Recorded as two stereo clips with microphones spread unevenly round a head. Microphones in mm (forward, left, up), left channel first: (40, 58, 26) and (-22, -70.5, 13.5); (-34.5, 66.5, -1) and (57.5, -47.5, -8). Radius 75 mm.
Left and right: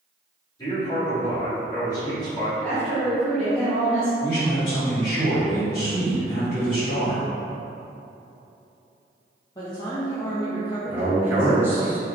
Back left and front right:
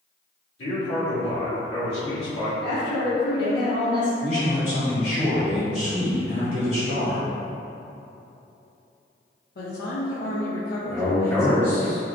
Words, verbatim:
After recruiting and all necessary. We should have something short and sweet after the star. By the time the army recovered their wits and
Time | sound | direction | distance
0.6 | a man speaking | 130° left | 1.9 m
2.6 | a woman speaking | 150° left | 1.9 m
4.2 | a man speaking | 105° left | 1.5 m
9.6 | a woman speaking | 130° left | 0.8 m
10.9 | a man speaking | 160° right | 0.8 m